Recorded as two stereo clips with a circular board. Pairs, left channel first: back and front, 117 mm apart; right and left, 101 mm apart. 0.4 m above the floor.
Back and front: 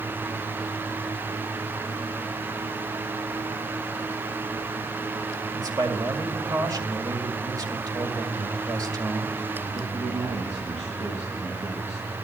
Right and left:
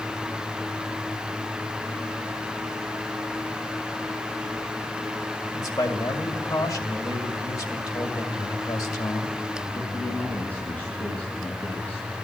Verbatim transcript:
In spite of every precaution, the policeman told them to press time.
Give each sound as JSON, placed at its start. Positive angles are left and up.
{"t": 5.5, "sound": "a man speaking", "azimuth_deg": -45, "distance_m": 2.0}
{"t": 9.9, "sound": "a man speaking", "azimuth_deg": -15, "distance_m": 5.5}